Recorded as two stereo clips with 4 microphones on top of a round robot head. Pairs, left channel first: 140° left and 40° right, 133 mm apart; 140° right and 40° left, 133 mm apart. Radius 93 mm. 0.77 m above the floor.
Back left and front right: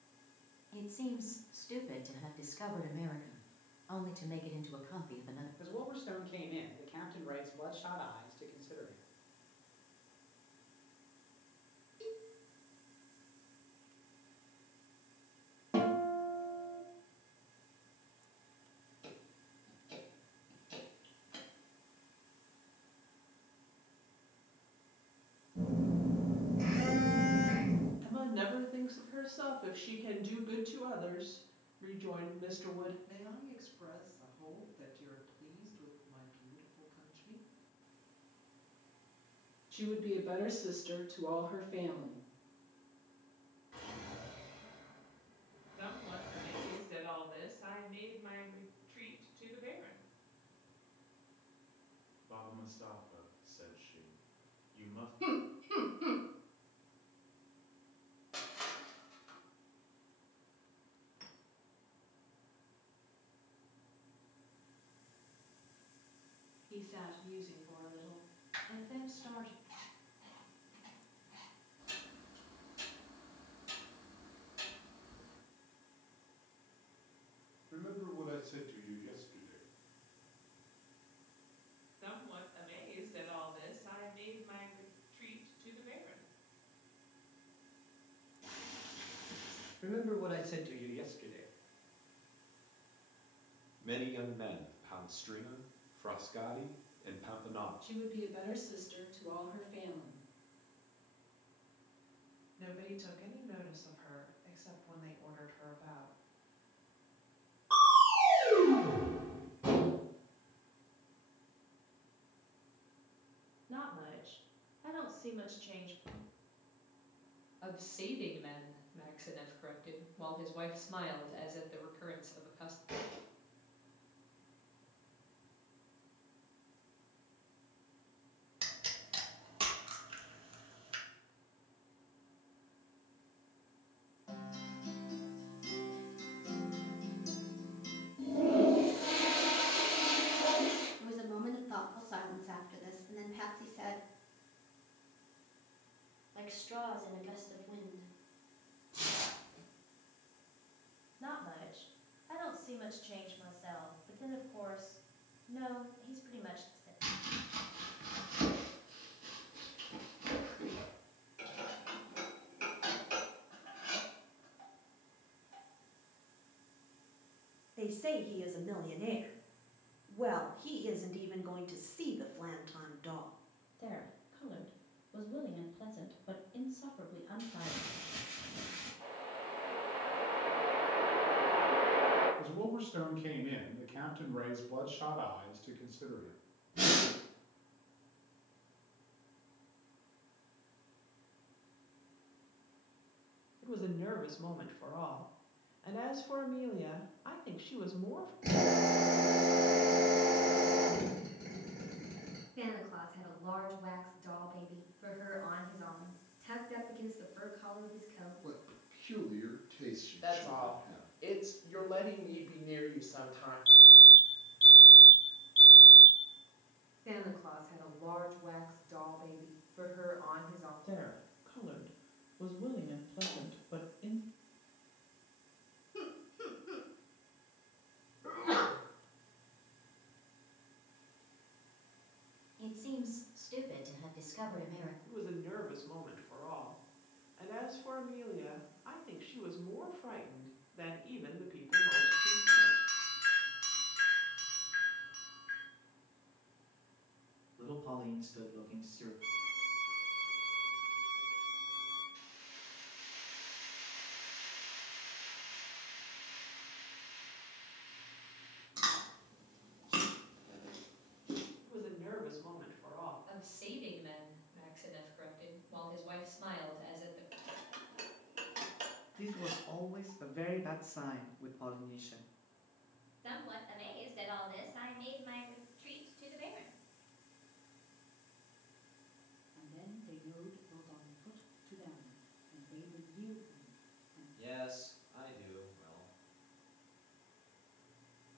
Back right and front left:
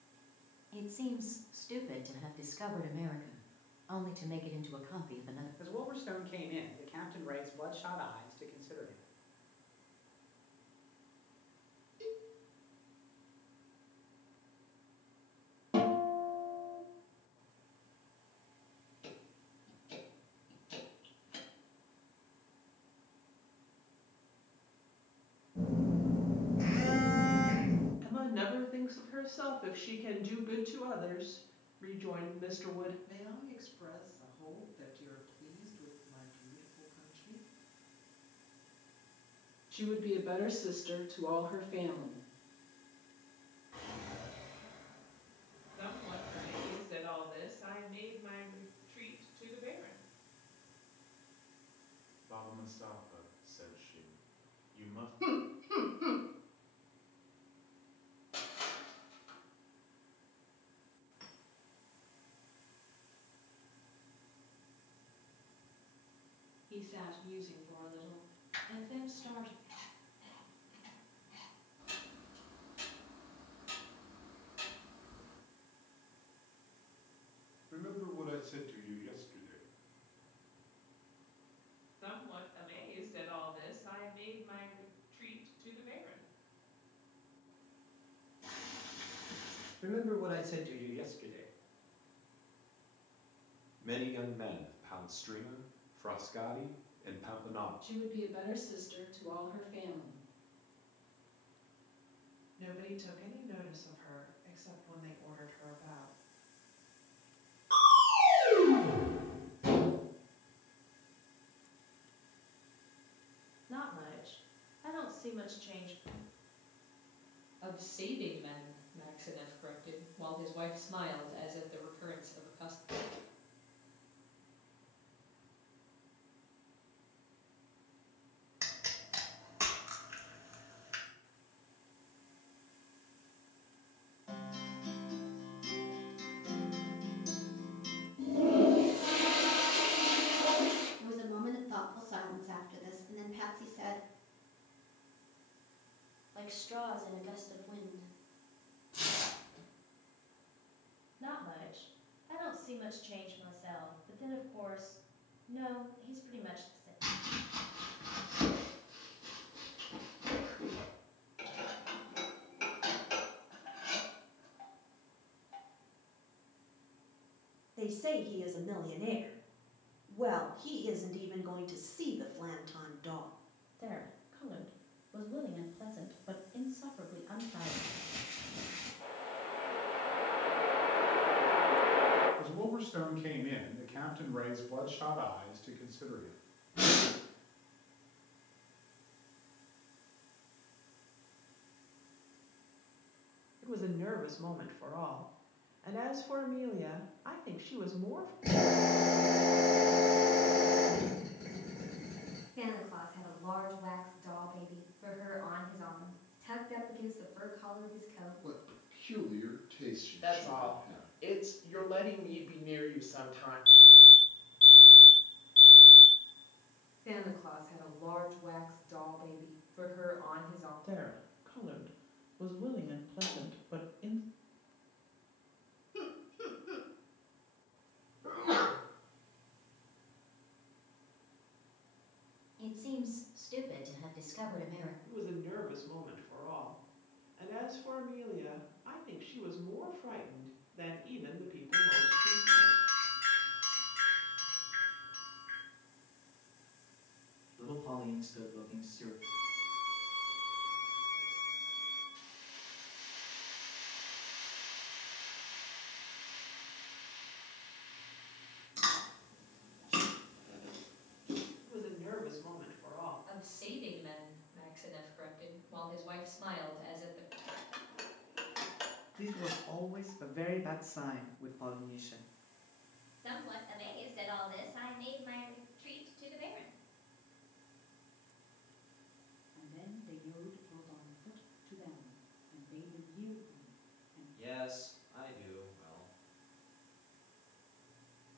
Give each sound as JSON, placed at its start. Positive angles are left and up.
{"t": 0.7, "sound": "a woman speaking", "azimuth_deg": 90, "distance_m": 0.6}
{"t": 5.6, "sound": "a man speaking", "azimuth_deg": 150, "distance_m": 0.8}
{"t": 12.0, "sound": "a cowbell", "azimuth_deg": 40, "distance_m": 0.8}
{"t": 15.7, "sound": "a guitar", "azimuth_deg": 10, "distance_m": 0.9}
{"t": 19.0, "sound": "ticking", "azimuth_deg": -100, "distance_m": 1.0}
{"t": 25.6, "sound": "a phone buzzing", "azimuth_deg": -65, "distance_m": 1.0}
{"t": 28.0, "sound": "a woman speaking", "azimuth_deg": -65, "distance_m": 0.8}
{"t": 33.1, "sound": "a woman speaking", "azimuth_deg": -90, "distance_m": 1.7}
{"t": 39.7, "sound": "a woman speaking", "azimuth_deg": -40, "distance_m": 1.2}
{"t": 43.7, "sound": "a drawer", "azimuth_deg": -40, "distance_m": 1.7}
{"t": 45.8, "sound": "a woman speaking", "azimuth_deg": -45, "distance_m": 1.4}
{"t": 52.3, "sound": "a man speaking", "azimuth_deg": -25, "distance_m": 0.9}
{"t": 55.2, "sound": "laughter", "azimuth_deg": -15, "distance_m": 1.0}
{"t": 58.3, "sound": "crushing", "azimuth_deg": -130, "distance_m": 0.8}
{"t": 61.2, "sound": "a clink", "azimuth_deg": -50, "distance_m": 1.4}
{"t": 66.7, "sound": "a woman speaking", "azimuth_deg": 35, "distance_m": 1.2}
{"t": 68.5, "sound": "a squeak", "azimuth_deg": -100, "distance_m": 1.2}
{"t": 71.8, "sound": "ticking", "azimuth_deg": -15, "distance_m": 1.1}
{"t": 77.7, "sound": "a man speaking", "azimuth_deg": -40, "distance_m": 1.1}
{"t": 82.0, "sound": "a woman speaking", "azimuth_deg": -80, "distance_m": 1.5}
{"t": 88.4, "sound": "boiling", "azimuth_deg": -65, "distance_m": 1.0}
{"t": 89.8, "sound": "a man speaking", "azimuth_deg": 70, "distance_m": 0.9}
{"t": 93.8, "sound": "a man speaking", "azimuth_deg": -10, "distance_m": 0.7}
{"t": 97.8, "sound": "a woman speaking", "azimuth_deg": -35, "distance_m": 1.6}
{"t": 102.6, "sound": "a woman speaking", "azimuth_deg": 30, "distance_m": 1.1}
{"t": 107.7, "sound": "crushing", "azimuth_deg": 35, "distance_m": 1.0}
{"t": 113.7, "sound": "a woman speaking", "azimuth_deg": -50, "distance_m": 1.0}
{"t": 116.0, "sound": "a cupboard door", "azimuth_deg": -125, "distance_m": 0.6}
{"t": 117.6, "sound": "a woman speaking", "azimuth_deg": 60, "distance_m": 1.0}
{"t": 122.9, "sound": "a thud", "azimuth_deg": -55, "distance_m": 1.4}
{"t": 128.6, "sound": "a pop", "azimuth_deg": -20, "distance_m": 0.5}
{"t": 134.3, "sound": "a guitar", "azimuth_deg": 135, "distance_m": 1.0}
{"t": 138.2, "sound": "a toilet flushing", "azimuth_deg": 55, "distance_m": 0.9}
{"t": 141.0, "sound": "a woman speaking", "azimuth_deg": 40, "distance_m": 1.2}
{"t": 146.3, "sound": "a woman speaking", "azimuth_deg": -20, "distance_m": 1.1}
{"t": 148.9, "sound": "tearing paper", "azimuth_deg": -90, "distance_m": 1.8}
{"t": 151.2, "sound": "a woman speaking", "azimuth_deg": 45, "distance_m": 1.2}
{"t": 157.0, "sound": "chopping", "azimuth_deg": -20, "distance_m": 0.5}
{"t": 161.4, "sound": "dishes clattering", "azimuth_deg": -50, "distance_m": 1.6}
{"t": 167.8, "sound": "a woman speaking", "azimuth_deg": 20, "distance_m": 0.7}
{"t": 173.8, "sound": "a woman speaking", "azimuth_deg": 115, "distance_m": 0.7}
{"t": 177.4, "sound": "crumpling", "azimuth_deg": -5, "distance_m": 1.1}
{"t": 179.0, "sound": "a whoosh", "azimuth_deg": -90, "distance_m": 1.5}
{"t": 182.4, "sound": "a man speaking", "azimuth_deg": -40, "distance_m": 0.9}
{"t": 186.7, "sound": "breathing", "azimuth_deg": -60, "distance_m": 1.0}
{"t": 193.6, "sound": "a woman speaking", "azimuth_deg": 100, "distance_m": 0.6}
{"t": 198.4, "sound": "a drill", "azimuth_deg": -40, "distance_m": 1.5}
{"t": 202.6, "sound": "a woman speaking", "azimuth_deg": -35, "distance_m": 1.9}
{"t": 208.4, "sound": "a man speaking", "azimuth_deg": 10, "distance_m": 0.7}
{"t": 210.2, "sound": "a woman speaking", "azimuth_deg": -160, "distance_m": 0.6}
{"t": 213.7, "sound": "a fire alarm", "azimuth_deg": -65, "distance_m": 1.7}
{"t": 217.1, "sound": "a woman speaking", "azimuth_deg": -90, "distance_m": 0.9}
{"t": 220.8, "sound": "a woman speaking", "azimuth_deg": 110, "distance_m": 0.7}
{"t": 223.2, "sound": "a snare drum", "azimuth_deg": -35, "distance_m": 1.5}
{"t": 225.9, "sound": "laughter", "azimuth_deg": -175, "distance_m": 0.7}
{"t": 228.2, "sound": "a sneeze", "azimuth_deg": 65, "distance_m": 1.1}
{"t": 232.6, "sound": "a woman speaking", "azimuth_deg": -10, "distance_m": 1.1}
{"t": 235.1, "sound": "a woman speaking", "azimuth_deg": 40, "distance_m": 0.8}
{"t": 241.7, "sound": "a doorbell", "azimuth_deg": 100, "distance_m": 0.9}
{"t": 247.6, "sound": "a man speaking", "azimuth_deg": -55, "distance_m": 1.6}
{"t": 249.2, "sound": "a violin", "azimuth_deg": 10, "distance_m": 0.8}
{"t": 252.1, "sound": "keys jangling", "azimuth_deg": -80, "distance_m": 1.1}
{"t": 258.8, "sound": "chewing", "azimuth_deg": 15, "distance_m": 0.7}
{"t": 261.6, "sound": "a woman speaking", "azimuth_deg": -90, "distance_m": 1.4}
{"t": 263.3, "sound": "a woman speaking", "azimuth_deg": -35, "distance_m": 1.6}
{"t": 267.3, "sound": "dishes clattering", "azimuth_deg": -50, "distance_m": 0.6}
{"t": 269.2, "sound": "a man speaking", "azimuth_deg": -175, "distance_m": 0.5}
{"t": 273.2, "sound": "a woman speaking", "azimuth_deg": -15, "distance_m": 1.0}
{"t": 279.6, "sound": "a woman speaking", "azimuth_deg": -90, "distance_m": 1.2}
{"t": 284.4, "sound": "a man speaking", "azimuth_deg": -45, "distance_m": 0.8}